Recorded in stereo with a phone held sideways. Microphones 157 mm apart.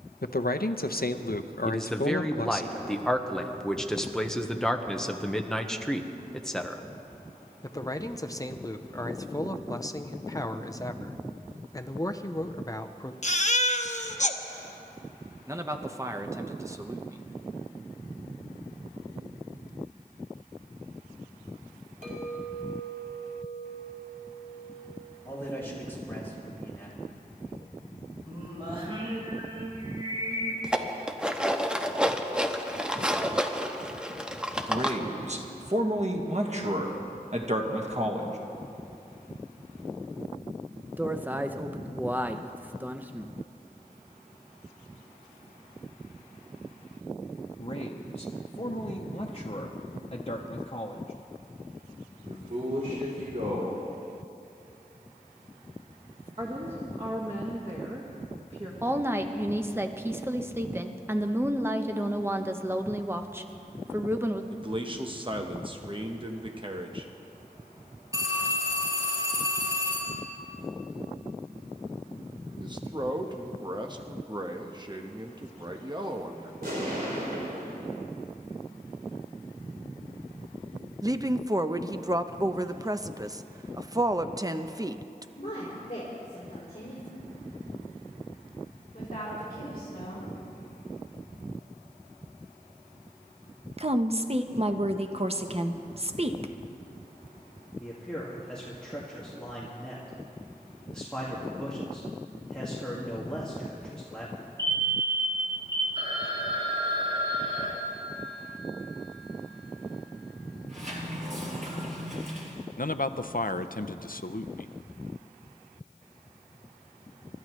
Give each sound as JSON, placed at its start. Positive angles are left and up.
{"t": 0.2, "sound": "a man speaking", "side_deg": 70, "distance_m": 0.7}
{"t": 1.6, "sound": "a man speaking", "side_deg": 5, "distance_m": 1.0}
{"t": 7.6, "sound": "a man speaking", "side_deg": 20, "distance_m": 0.6}
{"t": 13.2, "sound": "a baby crying", "side_deg": 50, "distance_m": 0.7}
{"t": 15.5, "sound": "a man speaking", "side_deg": -20, "distance_m": 1.0}
{"t": 22.0, "sound": "a clink", "side_deg": -50, "distance_m": 4.5}
{"t": 25.2, "sound": "a man speaking", "side_deg": 15, "distance_m": 4.5}
{"t": 28.2, "sound": "singing", "side_deg": -35, "distance_m": 5.5}
{"t": 30.6, "sound": "dishes clattering", "side_deg": -5, "distance_m": 0.8}
{"t": 34.7, "sound": "a man speaking", "side_deg": -45, "distance_m": 1.5}
{"t": 41.0, "sound": "a man speaking", "side_deg": -10, "distance_m": 0.5}
{"t": 47.6, "sound": "a man speaking", "side_deg": 35, "distance_m": 0.9}
{"t": 52.2, "sound": "a man speaking", "side_deg": -60, "distance_m": 3.0}
{"t": 56.4, "sound": "a woman speaking", "side_deg": -40, "distance_m": 1.7}
{"t": 58.8, "sound": "a woman speaking", "side_deg": -15, "distance_m": 0.8}
{"t": 64.5, "sound": "a man speaking", "side_deg": -35, "distance_m": 1.0}
{"t": 68.1, "sound": "a phone ringing", "side_deg": -20, "distance_m": 4.0}
{"t": 72.6, "sound": "a man speaking", "side_deg": -30, "distance_m": 1.1}
{"t": 76.6, "sound": "an explosion", "side_deg": -85, "distance_m": 4.5}
{"t": 81.0, "sound": "a woman speaking", "side_deg": -25, "distance_m": 0.6}
{"t": 85.4, "sound": "a woman speaking", "side_deg": 45, "distance_m": 3.5}
{"t": 88.9, "sound": "a woman speaking", "side_deg": 35, "distance_m": 5.0}
{"t": 93.8, "sound": "a woman speaking", "side_deg": -40, "distance_m": 0.8}
{"t": 97.8, "sound": "a man speaking", "side_deg": 5, "distance_m": 1.9}
{"t": 104.6, "sound": "a fire alarm", "side_deg": 20, "distance_m": 3.0}
{"t": 106.0, "sound": "a phone ringing", "side_deg": -40, "distance_m": 5.0}
{"t": 110.7, "sound": "a sliding door", "side_deg": -50, "distance_m": 3.5}
{"t": 112.8, "sound": "a man speaking", "side_deg": 65, "distance_m": 0.5}